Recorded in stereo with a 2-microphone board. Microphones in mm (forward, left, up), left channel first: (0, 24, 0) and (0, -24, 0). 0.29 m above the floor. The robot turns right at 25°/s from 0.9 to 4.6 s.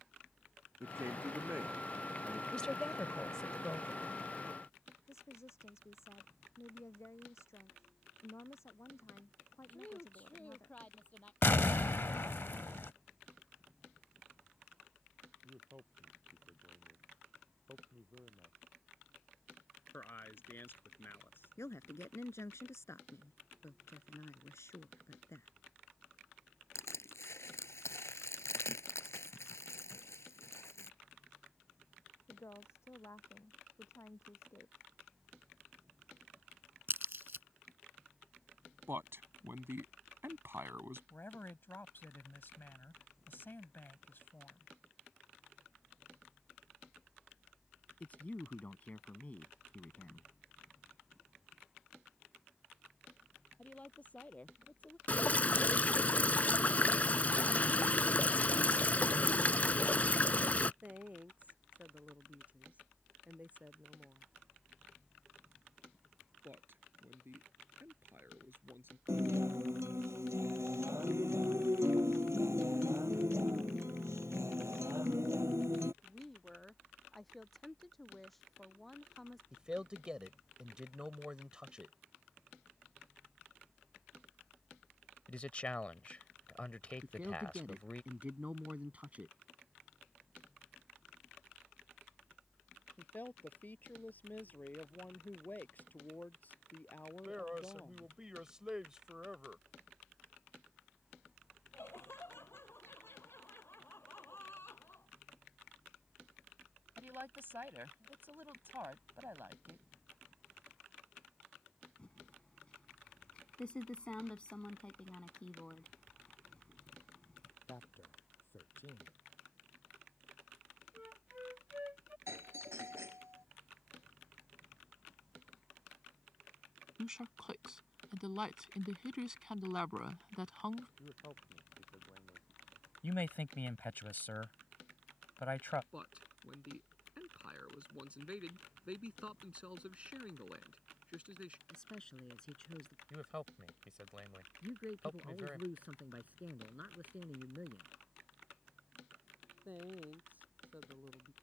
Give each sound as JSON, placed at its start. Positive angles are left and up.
{"t": 0.8, "sound": "a man speaking", "azimuth_deg": -60}
{"t": 2.5, "sound": "a woman speaking", "side_deg": 20}
{"t": 5.1, "sound": "a woman speaking", "side_deg": 75}
{"t": 9.7, "sound": "a woman speaking", "side_deg": 30}
{"t": 11.4, "sound": "an explosion", "side_deg": 50}
{"t": 15.4, "sound": "a man speaking", "side_deg": -35}
{"t": 19.9, "sound": "a man speaking", "side_deg": 50}
{"t": 21.6, "sound": "a woman speaking", "side_deg": 75}
{"t": 26.8, "sound": "crushing", "side_deg": 75}
{"t": 32.3, "sound": "a woman speaking", "side_deg": 75}
{"t": 36.9, "sound": "a crack", "side_deg": -55}
{"t": 38.9, "sound": "a man speaking", "side_deg": -60}
{"t": 41.1, "sound": "a man speaking", "side_deg": 50}
{"t": 48.0, "sound": "a man speaking", "side_deg": 35}
{"t": 53.6, "sound": "a woman speaking", "side_deg": 30}
{"t": 55.1, "sound": "dripping", "side_deg": 35}
{"t": 60.8, "sound": "a woman speaking", "side_deg": -35}
{"t": 66.4, "sound": "a man speaking", "side_deg": -50}
{"t": 69.1, "sound": "a guitar", "side_deg": -75}
{"t": 76.0, "sound": "a woman speaking", "side_deg": 0}
{"t": 79.5, "sound": "a man speaking", "side_deg": -20}
{"t": 85.3, "sound": "a man speaking", "side_deg": 25}
{"t": 87.0, "sound": "a man speaking", "side_deg": -30}
{"t": 93.0, "sound": "a woman speaking", "side_deg": 40}
{"t": 97.2, "sound": "a man speaking", "side_deg": -15}
{"t": 101.7, "sound": "laughter", "side_deg": 60}
{"t": 107.0, "sound": "a woman speaking", "side_deg": -50}
{"t": 112.0, "sound": "typing on a keyboard", "side_deg": 20}
{"t": 117.7, "sound": "a man speaking", "side_deg": 45}
{"t": 120.9, "sound": "a flute", "side_deg": -35}
{"t": 122.3, "sound": "a doorbell", "side_deg": -70}
{"t": 127.0, "sound": "a woman speaking", "side_deg": -15}
{"t": 131.0, "sound": "a man speaking", "side_deg": 75}
{"t": 133.0, "sound": "a man speaking", "side_deg": 40}
{"t": 135.9, "sound": "a man speaking", "side_deg": -25}
{"t": 141.7, "sound": "a woman speaking", "side_deg": 15}
{"t": 143.1, "sound": "a man speaking", "side_deg": -15}
{"t": 144.6, "sound": "a man speaking", "side_deg": -35}
{"t": 149.7, "sound": "a woman speaking", "side_deg": -35}